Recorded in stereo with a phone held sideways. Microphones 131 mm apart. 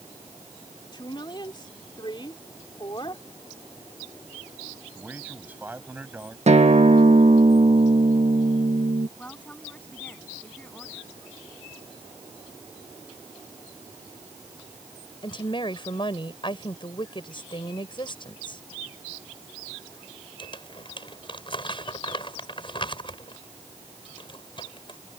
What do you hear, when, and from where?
0.9 s a woman speaking: 35° left (ahead or behind)
5.0 s a man speaking: 15° right (ahead or behind)
6.5 s a guitar: 60° right (ahead or behind)
9.2 s a woman speaking: 10° left (ahead or behind)
15.2 s a woman speaking: 40° left (ahead or behind)
20.4 s crumpling: 40° left (ahead or behind)